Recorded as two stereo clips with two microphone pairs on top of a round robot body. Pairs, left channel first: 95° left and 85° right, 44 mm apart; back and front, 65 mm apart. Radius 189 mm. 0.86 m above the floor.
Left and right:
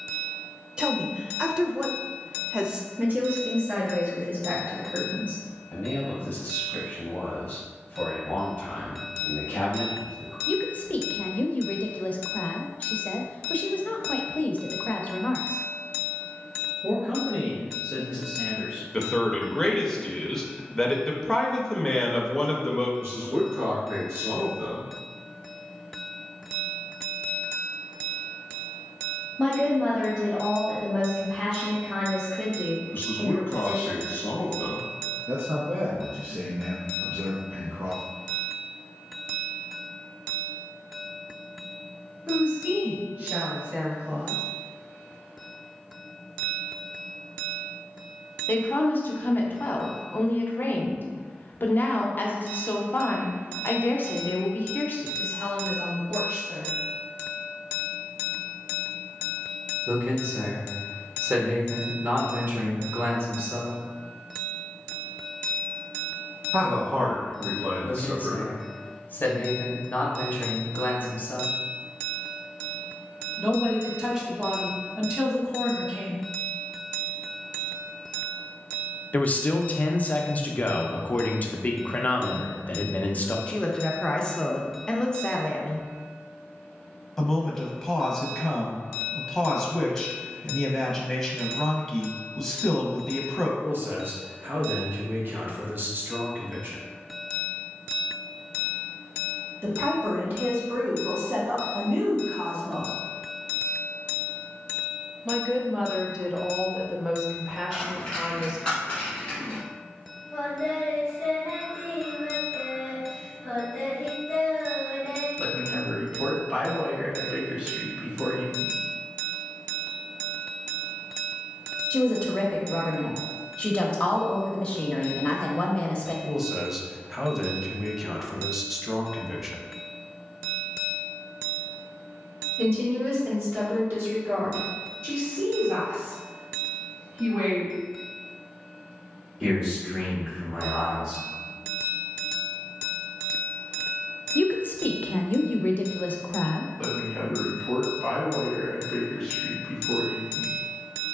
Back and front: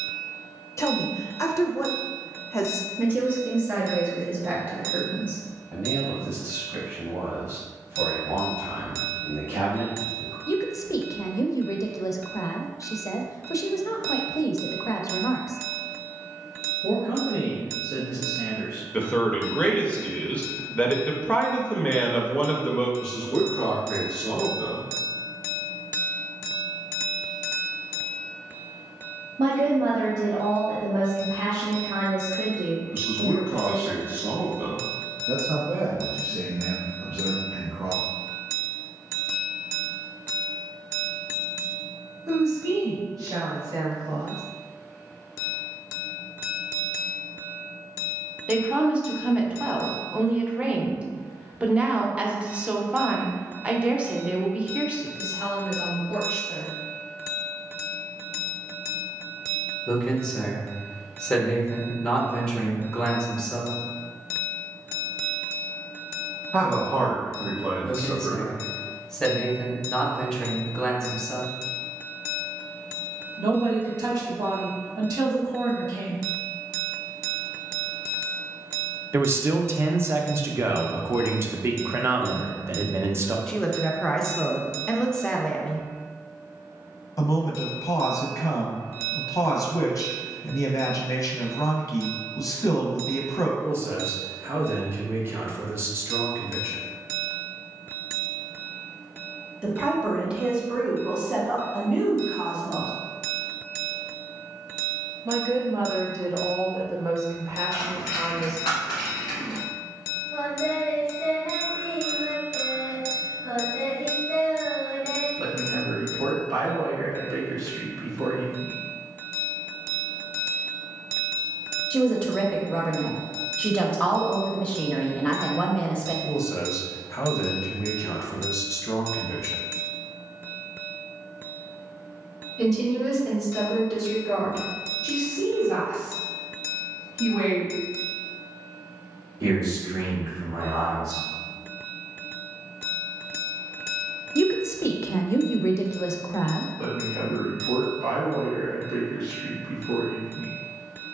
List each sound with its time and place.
0.8 s a woman speaking: 150° right, 0.7 m
3.0 s a woman speaking: 60° right, 1.1 m
5.7 s a man speaking: 45° left, 0.8 m
10.5 s a woman speaking: 155° left, 0.5 m
16.8 s a man speaking: 25° right, 0.9 m
18.9 s a man speaking: 175° left, 0.8 m
23.0 s a man speaking: 105° right, 1.3 m
29.4 s a woman speaking: straight ahead, 0.6 m
32.9 s a man speaking: 65° left, 0.8 m
35.3 s a man speaking: 60° right, 0.6 m
42.3 s a woman speaking: 30° right, 1.0 m
48.5 s a woman speaking: 80° left, 0.7 m
55.2 s a woman speaking: 85° right, 1.8 m
59.9 s a man speaking: 110° right, 1.2 m
66.5 s a man speaking: 65° right, 0.8 m
67.8 s a man speaking: 115° left, 1.0 m
73.4 s a woman speaking: 10° right, 1.0 m
79.1 s a man speaking: 50° left, 0.6 m
83.5 s a man speaking: 150° left, 0.7 m
87.2 s a man speaking: 175° right, 0.7 m
93.6 s a man speaking: 55° right, 1.0 m
99.6 s a woman speaking: 80° right, 1.2 m
105.2 s a woman speaking: 25° right, 0.9 m
107.7 s a dropped coin: 160° left, 0.9 m
110.3 s singing: 25° right, 0.7 m
115.4 s a man speaking: 20° right, 1.2 m
121.9 s a woman speaking: 145° left, 0.9 m
126.2 s a man speaking: 165° right, 0.8 m
132.6 s a woman speaking: 95° right, 2.0 m
135.0 s a woman speaking: 60° right, 2.0 m
139.4 s a man speaking: 15° right, 1.7 m
144.3 s a woman speaking: 145° left, 0.5 m
146.8 s a man speaking: 10° left, 1.3 m